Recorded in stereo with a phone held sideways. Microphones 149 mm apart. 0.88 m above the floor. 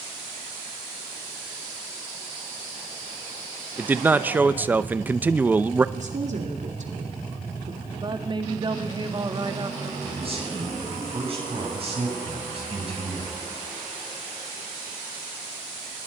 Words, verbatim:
It did not show itself in continual... The skills are a little bit too, but maybe they'll behave all right after. First class into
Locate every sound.
3.8 s a man speaking: 15° right (ahead or behind), 0.6 m
6.0 s a woman speaking: 55° right (ahead or behind), 2.5 m
8.0 s a woman speaking: 30° right (ahead or behind), 1.6 m
10.0 s a man speaking: 40° right (ahead or behind), 7 m